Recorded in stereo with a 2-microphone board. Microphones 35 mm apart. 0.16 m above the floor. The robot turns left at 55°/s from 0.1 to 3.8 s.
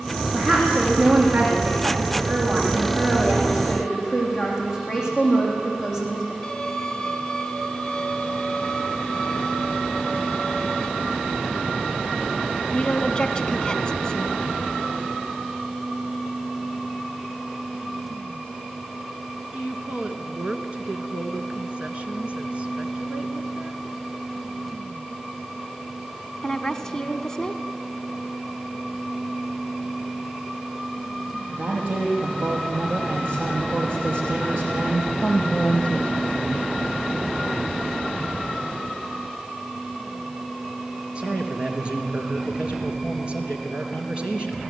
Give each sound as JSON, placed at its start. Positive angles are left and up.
{"t": 0.3, "sound": "a woman speaking", "azimuth_deg": 25, "distance_m": 10.0}
{"t": 6.4, "sound": "a violin", "side_deg": 20, "distance_m": 1.0}
{"t": 12.7, "sound": "a woman speaking", "side_deg": 25, "distance_m": 1.1}
{"t": 19.5, "sound": "a woman speaking", "side_deg": -35, "distance_m": 1.8}
{"t": 26.4, "sound": "a woman speaking", "side_deg": 15, "distance_m": 1.2}
{"t": 31.5, "sound": "a man speaking", "side_deg": -60, "distance_m": 5.0}
{"t": 35.2, "sound": "a woman speaking", "side_deg": 30, "distance_m": 5.5}
{"t": 41.1, "sound": "a man speaking", "side_deg": -35, "distance_m": 3.5}